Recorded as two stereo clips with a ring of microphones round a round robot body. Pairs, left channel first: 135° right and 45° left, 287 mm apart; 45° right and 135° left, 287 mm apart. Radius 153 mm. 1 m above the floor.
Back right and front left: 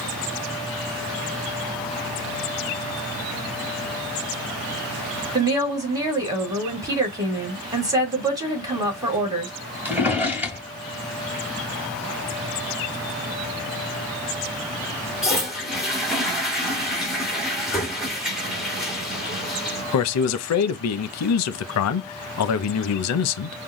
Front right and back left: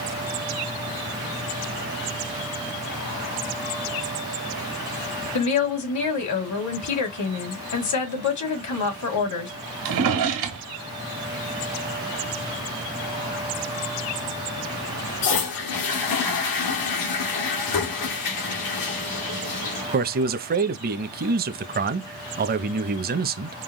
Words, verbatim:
The meal was nearly over when Peter came in and said the butcher had come up for orders. Of course, he was afraid of being accused of the crime, although he knew he was innocent.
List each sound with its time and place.
5.3 s a woman speaking: 30° right, 2.5 m
9.8 s a drawer: 130° left, 1.5 m
15.2 s a toilet flushing: 45° right, 2.0 m
19.9 s a man speaking: 165° right, 0.6 m